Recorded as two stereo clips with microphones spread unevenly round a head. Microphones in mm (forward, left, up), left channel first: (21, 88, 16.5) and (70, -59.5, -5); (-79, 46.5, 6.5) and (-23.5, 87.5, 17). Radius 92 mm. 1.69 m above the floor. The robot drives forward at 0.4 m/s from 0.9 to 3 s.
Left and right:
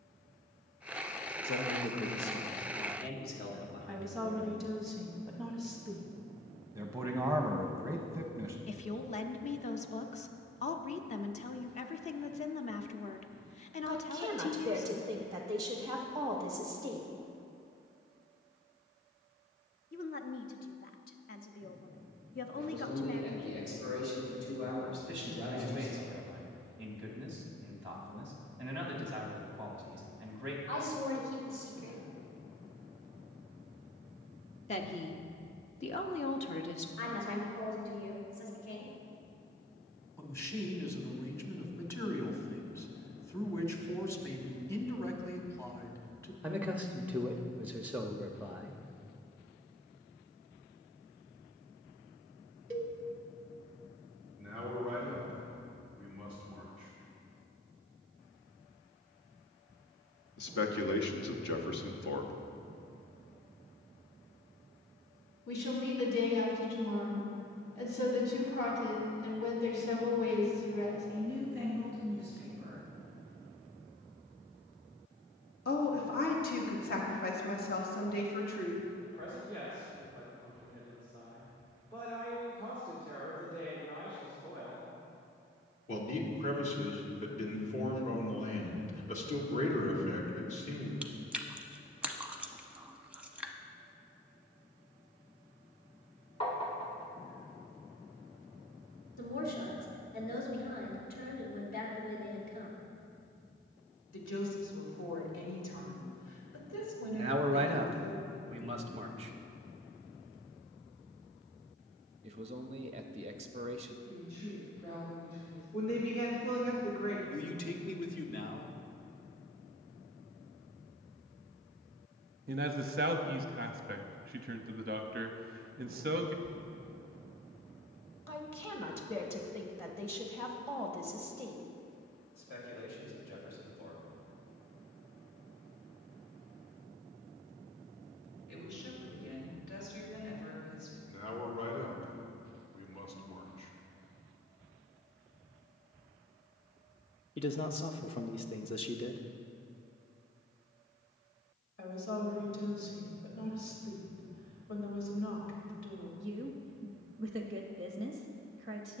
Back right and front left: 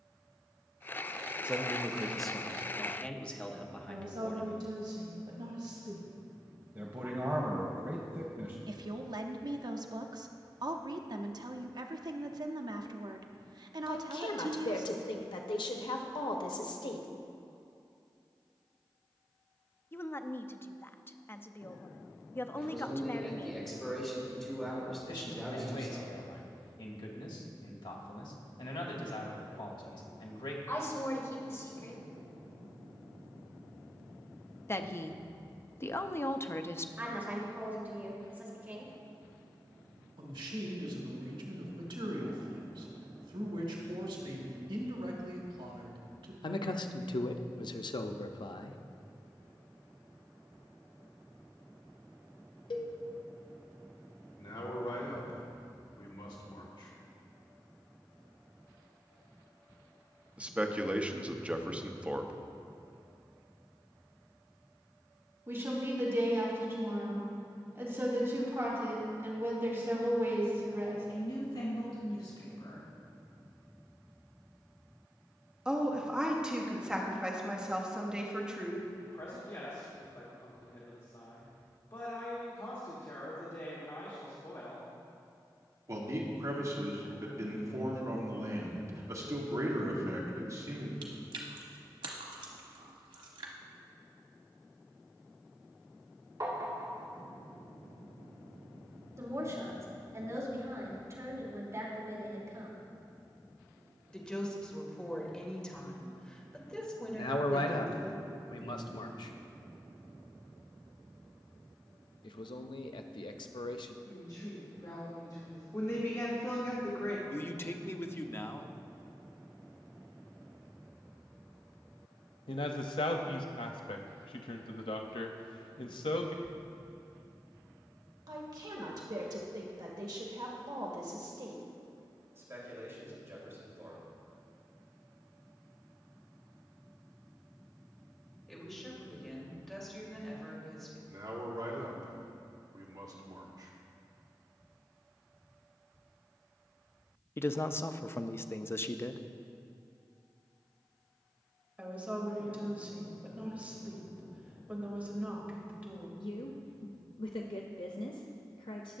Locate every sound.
1.4 s a man speaking: 105° left, 0.8 m; by 4.6 s 140° left, 1.1 m
3.9 s a woman speaking: 20° left, 1.1 m
6.8 s a man speaking: straight ahead, 0.7 m
8.7 s a woman speaking: 60° left, 0.8 m
13.9 s a woman speaking: 145° right, 0.9 m
19.9 s a woman speaking: 155° left, 0.7 m
22.6 s a man speaking: 130° left, 3 m
25.1 s a man speaking: 155° right, 1.9 m
30.7 s a woman speaking: 165° left, 2.5 m
34.7 s a woman speaking: 160° left, 0.7 m
37.0 s a woman speaking: 105° left, 2.5 m
40.2 s a man speaking: 35° left, 1.7 m
46.4 s a man speaking: 155° right, 0.6 m
52.7 s a cowbell: 120° right, 0.7 m
54.4 s a man speaking: 155° right, 1.7 m
60.4 s a man speaking: 110° left, 1.0 m
65.5 s a woman speaking: 90° left, 3.5 m
71.1 s a woman speaking: 145° right, 2.5 m
75.7 s a woman speaking: 110° left, 1.3 m
79.0 s a man speaking: 175° left, 1.6 m
85.9 s a man speaking: 75° left, 2 m
91.0 s chewing: 15° left, 0.9 m
96.4 s tapping: 60° left, 2.5 m
99.2 s a woman speaking: 80° left, 3 m
104.1 s a woman speaking: 140° left, 2.0 m
107.1 s a man speaking: 130° right, 0.7 m
112.2 s a man speaking: 130° right, 0.6 m
114.0 s a woman speaking: 175° right, 2.5 m
115.7 s a woman speaking: 160° left, 1.3 m
117.3 s a man speaking: 160° left, 0.9 m
122.5 s a man speaking: 120° right, 0.6 m
126.4 s a thud: 175° left, 1.2 m
128.3 s a woman speaking: 40° left, 1.2 m
132.3 s a man speaking: 90° left, 3.5 m
138.5 s a woman speaking: 130° left, 3.5 m
141.1 s a man speaking: 60° left, 1.8 m
147.4 s a man speaking: 160° left, 0.5 m
151.8 s a woman speaking: 105° left, 2.5 m
156.2 s a woman speaking: 135° right, 0.6 m